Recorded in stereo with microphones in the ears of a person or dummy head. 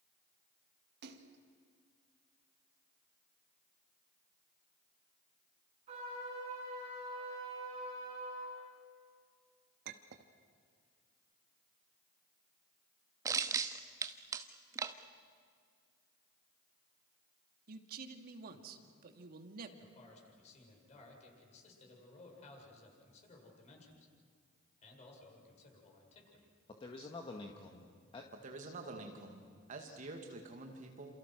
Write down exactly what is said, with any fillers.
You cheated me once, but you will never... The forest can be seen in the dark. It consisted of a row of houses of considerable dimensions, and also of a considerable antiquity. But there is another Lincoln. But there is another Lincoln. As dear to the common people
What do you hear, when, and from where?
1.0 s a splash: 65° right (ahead or behind), 2 m
5.9 s a trumpet: 35° right (ahead or behind), 9.5 m
9.8 s a clink: 55° right (ahead or behind), 1.4 m
13.2 s crushing: 20° right (ahead or behind), 1.2 m
17.7 s a man speaking: 55° right (ahead or behind), 2.5 m
19.8 s a man speaking: 40° left (ahead or behind), 7.5 m
26.7 s a man speaking: 30° left (ahead or behind), 1.9 m
28.3 s a man speaking: 40° right (ahead or behind), 2.5 m